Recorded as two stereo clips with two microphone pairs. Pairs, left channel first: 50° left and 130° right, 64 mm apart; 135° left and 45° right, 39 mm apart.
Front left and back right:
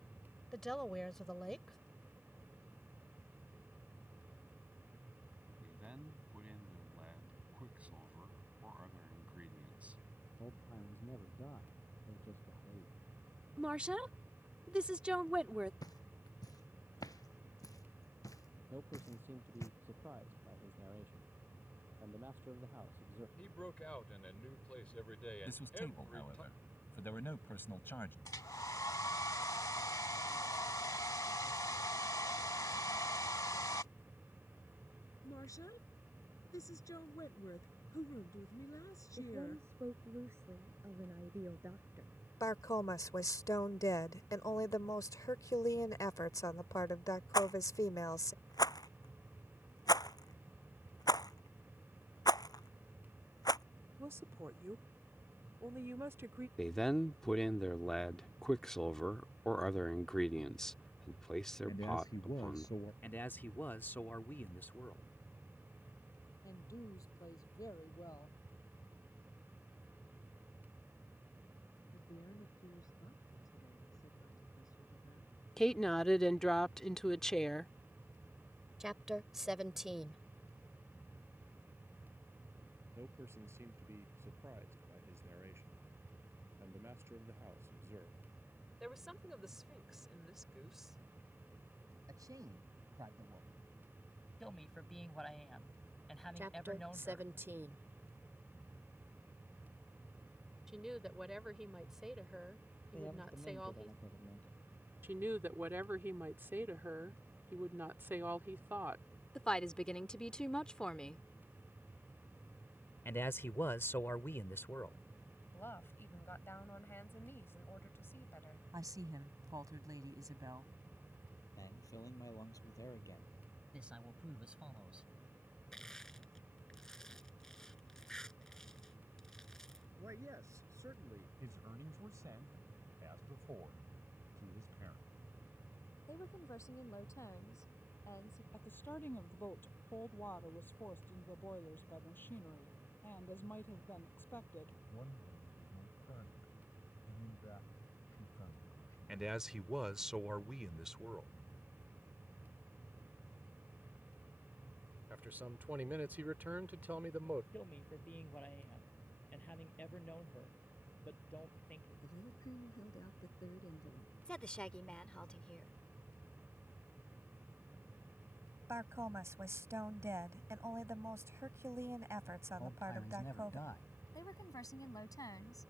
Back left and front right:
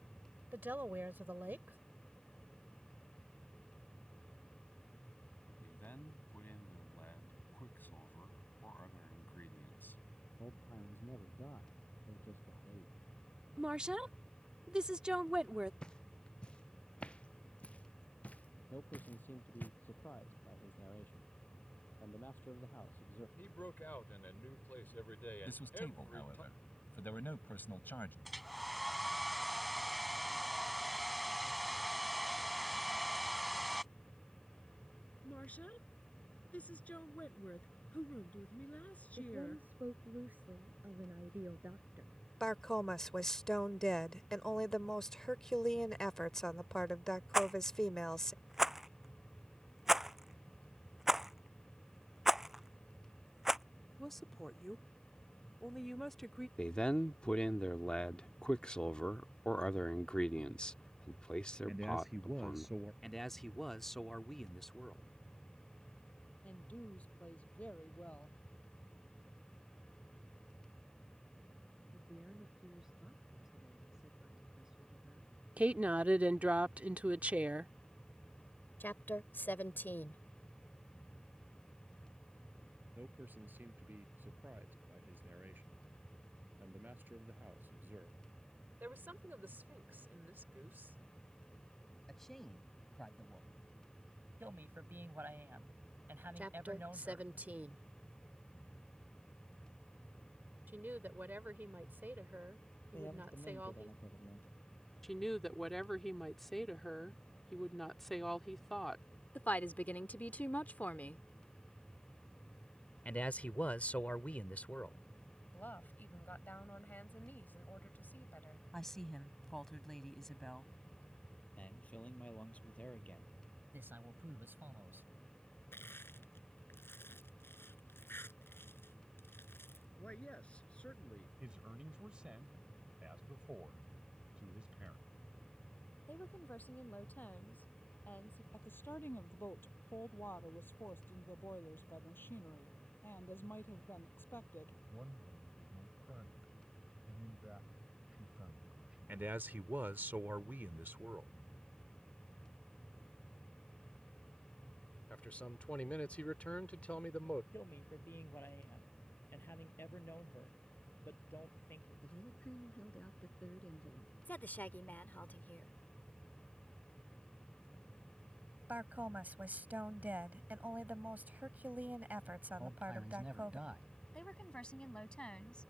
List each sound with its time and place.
0.5 s a woman speaking: 30° right
5.6 s a man speaking: 165° left
10.4 s a man speaking: 110° left
13.6 s a woman speaking: 75° right
15.8 s footsteps: 65° left; by 19.7 s 90° left
18.7 s a man speaking: 170° left
23.4 s a man speaking: 120° left
25.4 s a man speaking: 105° left
28.2 s a hair dryer: 40° left
35.2 s a woman speaking: 85° left
39.2 s a woman speaking: 80° right
42.4 s a woman speaking: 60° left
47.3 s a rattle: 35° left
54.0 s a woman speaking: 145° right
56.6 s a man speaking: 120° left
61.7 s a man speaking: 40° left
63.0 s a man speaking: 60° left
66.4 s a woman speaking: 80° left
71.9 s a woman speaking: 30° left
75.6 s a woman speaking: 25° right
78.8 s a woman speaking: 150° left
83.0 s a man speaking: 80° right
88.8 s a woman speaking: 45° right
92.1 s a man speaking: 145° right
94.4 s a man speaking: 35° right
96.4 s a woman speaking: 80° right
100.7 s a woman speaking: 45° right
102.9 s a man speaking: 120° left
105.0 s a woman speaking: 145° right
109.3 s a woman speaking: 125° left
113.0 s a man speaking: 95° left
115.5 s a woman speaking: 100° left
118.7 s a woman speaking: 145° right
121.6 s a man speaking: 80° left
123.7 s a man speaking: 55° right
125.7 s crushing: 135° left
130.0 s a man speaking: 170° right
131.4 s a man speaking: 105° right
136.1 s a woman speaking: 95° left
138.5 s a woman speaking: 110° left
144.9 s a man speaking: 20° left
149.1 s a man speaking: 50° right
155.1 s a man speaking: straight behind
157.5 s a man speaking: 115° left
162.0 s a woman speaking: 75° left
164.2 s a woman speaking: 120° left
168.7 s a woman speaking: 85° right
172.6 s a man speaking: 10° left
174.1 s a woman speaking: 70° left